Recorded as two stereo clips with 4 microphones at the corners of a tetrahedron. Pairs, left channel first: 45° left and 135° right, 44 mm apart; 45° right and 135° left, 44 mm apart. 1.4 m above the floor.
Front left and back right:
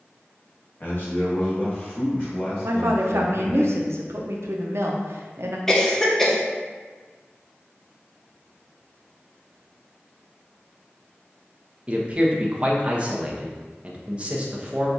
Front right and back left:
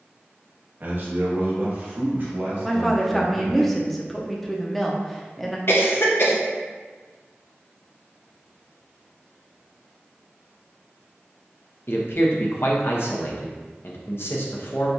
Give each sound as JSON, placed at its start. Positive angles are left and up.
{"t": 0.8, "sound": "a man speaking", "azimuth_deg": 95, "distance_m": 1.0}
{"t": 2.6, "sound": "a woman speaking", "azimuth_deg": -130, "distance_m": 0.6}
{"t": 5.7, "sound": "a cough", "azimuth_deg": -30, "distance_m": 0.8}
{"t": 11.9, "sound": "a man speaking", "azimuth_deg": -70, "distance_m": 0.8}